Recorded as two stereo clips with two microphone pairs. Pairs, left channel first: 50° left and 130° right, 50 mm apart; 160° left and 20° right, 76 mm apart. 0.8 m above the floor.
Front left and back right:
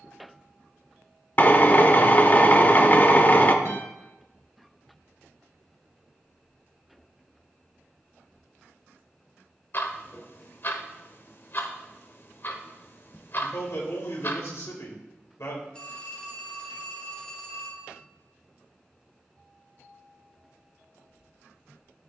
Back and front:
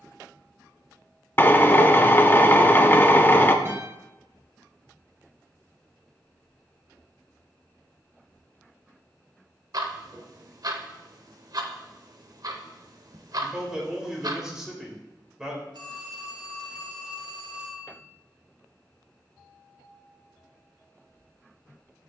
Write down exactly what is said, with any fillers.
We found that only in the Mississippi, not...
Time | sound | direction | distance
1.4 | a drill | 100° left | 0.6 m
3.6 | a guitar | 35° left | 3 m
9.7 | ticking | 10° left | 1.0 m
13.4 | a man speaking | 65° left | 3 m
15.7 | a phone ringing | 20° right | 3.5 m